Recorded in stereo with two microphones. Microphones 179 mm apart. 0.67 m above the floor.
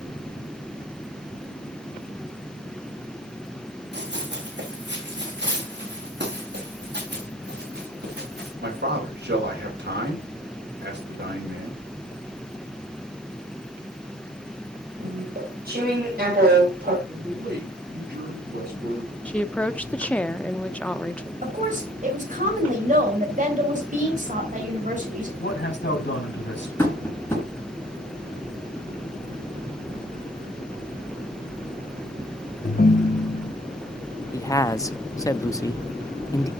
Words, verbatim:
My father, shall I have time? Asked the dying man. Chewing at a pup. She approached the chair in which Aunt Rachel. Of course, it was commonly known that Bendel was being sought at universities. What hast thou done in this? He has, said Lucy. Indeed.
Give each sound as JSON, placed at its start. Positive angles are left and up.
{"t": 3.9, "sound": "running footsteps", "side_deg": -75, "distance_m": 2.5}
{"t": 8.6, "sound": "a man speaking", "side_deg": -70, "distance_m": 3.5}
{"t": 15.0, "sound": "chewing", "side_deg": -60, "distance_m": 4.5}
{"t": 17.1, "sound": "a man speaking", "side_deg": -60, "distance_m": 5.5}
{"t": 19.2, "sound": "a woman speaking", "side_deg": 5, "distance_m": 0.8}
{"t": 21.4, "sound": "a woman speaking", "side_deg": -45, "distance_m": 3.0}
{"t": 25.4, "sound": "a man speaking", "side_deg": 75, "distance_m": 4.5}
{"t": 26.8, "sound": "tapping", "side_deg": 15, "distance_m": 4.5}
{"t": 32.6, "sound": "a ringtone", "side_deg": 50, "distance_m": 0.6}
{"t": 34.3, "sound": "a man speaking", "side_deg": 20, "distance_m": 0.5}